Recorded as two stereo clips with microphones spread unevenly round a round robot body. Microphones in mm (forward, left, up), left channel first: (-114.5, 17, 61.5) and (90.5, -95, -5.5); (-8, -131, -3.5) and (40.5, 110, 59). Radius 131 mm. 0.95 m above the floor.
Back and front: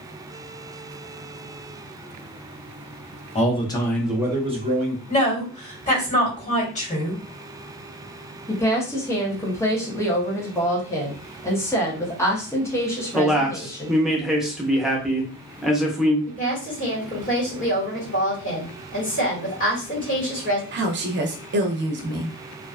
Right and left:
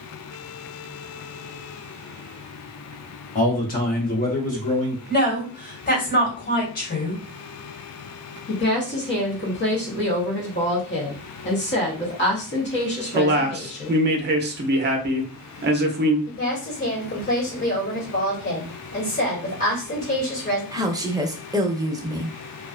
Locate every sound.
3.4 s a man speaking: 140° right, 1.0 m; by 5.0 s 50° right, 1.0 m
5.1 s a woman speaking: 145° right, 1.9 m
8.5 s a woman speaking: 120° right, 1.0 m
13.1 s a man speaking: 35° left, 0.6 m
16.3 s a woman speaking: 150° right, 1.7 m
20.7 s a woman speaking: 5° right, 0.5 m